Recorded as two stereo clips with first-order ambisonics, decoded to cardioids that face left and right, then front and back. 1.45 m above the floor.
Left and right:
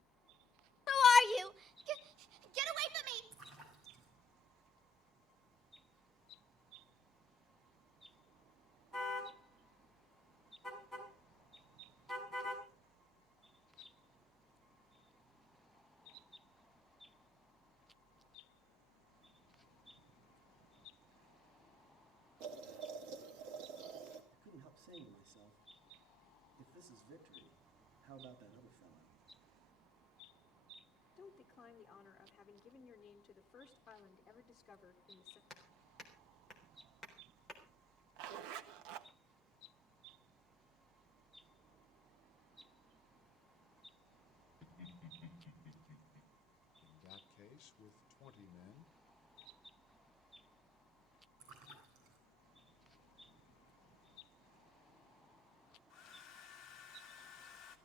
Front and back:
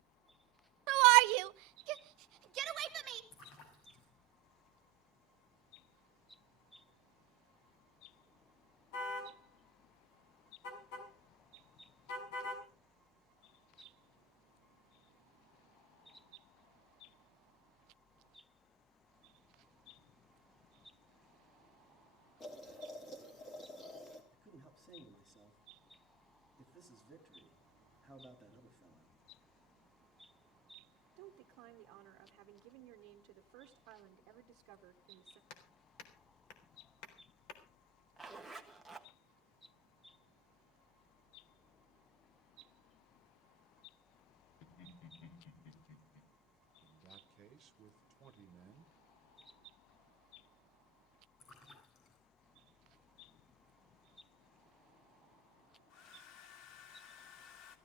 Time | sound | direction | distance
0.9 | a shout | 145° left | 0.6 m
3.3 | a splash | 15° right | 6 m
8.9 | a car horn | 5° right | 6 m
22.4 | boiling | 65° right | 3 m
24.3 | a man speaking | 85° right | 3 m
31.2 | a woman speaking | 160° left | 1.0 m
35.5 | hammering | straight ahead | 3.5 m
38.2 | a zipper | 95° right | 1.3 m
44.6 | laughter | 5° right | 3.5 m
46.8 | a man speaking | 125° left | 1.0 m
51.4 | a splash | 60° right | 8.5 m
55.9 | a hair dryer | 35° left | 2.5 m